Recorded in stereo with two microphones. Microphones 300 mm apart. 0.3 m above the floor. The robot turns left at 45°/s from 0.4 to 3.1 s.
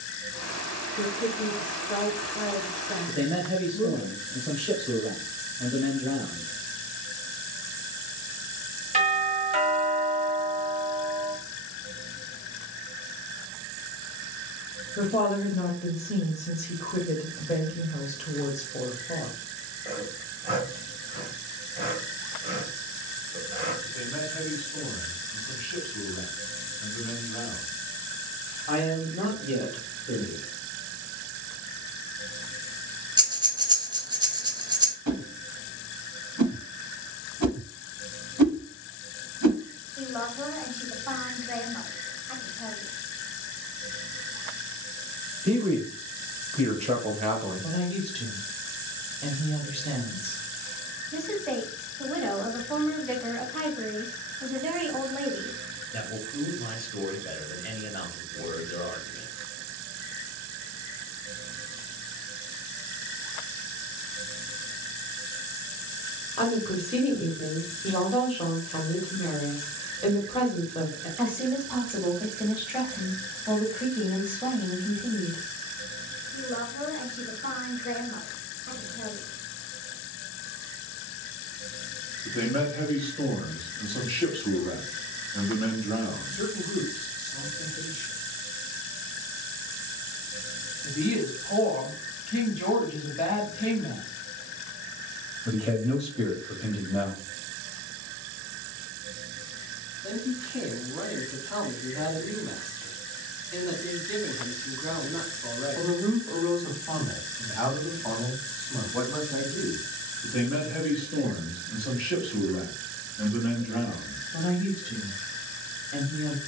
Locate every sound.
1.0 s a woman speaking: 25° left (ahead or behind), 1.1 m; by 4.1 s 5° right (ahead or behind), 1.1 m
3.1 s a man speaking: 20° right (ahead or behind), 1.2 m
8.9 s a doorbell: 20° right (ahead or behind), 1.4 m
15.0 s a woman speaking: 20° left (ahead or behind), 0.9 m
19.9 s sawing: 20° right (ahead or behind), 1.4 m
23.8 s a man speaking: 10° left (ahead or behind), 2.5 m
28.7 s a man speaking: 25° left (ahead or behind), 1.2 m
33.2 s breathing: 15° right (ahead or behind), 0.5 m
35.1 s a whoosh: 75° right (ahead or behind), 0.6 m
40.0 s a woman speaking: 5° right (ahead or behind), 1.3 m
45.4 s a man speaking: 20° right (ahead or behind), 1.0 m
47.6 s a woman speaking: 20° left (ahead or behind), 1.1 m
51.1 s a woman speaking: centre (ahead or behind), 2 m
55.9 s a man speaking: 30° left (ahead or behind), 1.2 m
66.4 s a woman speaking: 20° left (ahead or behind), 1.1 m
71.2 s a woman speaking: 5° right (ahead or behind), 1.3 m
76.3 s a woman speaking: 35° left (ahead or behind), 1.5 m
82.2 s a man speaking: 20° right (ahead or behind), 1.8 m
86.3 s a man speaking: 35° left (ahead or behind), 1.2 m
90.8 s a woman speaking: 40° left (ahead or behind), 1.8 m
95.5 s a man speaking: 20° left (ahead or behind), 1.4 m
100.0 s a man speaking: 5° right (ahead or behind), 2 m
105.8 s a man speaking: centre (ahead or behind), 2 m
108.9 s a man speaking: 10° right (ahead or behind), 2 m
110.2 s a man speaking: 45° left (ahead or behind), 1.4 m
114.3 s a woman speaking: 40° left (ahead or behind), 1.4 m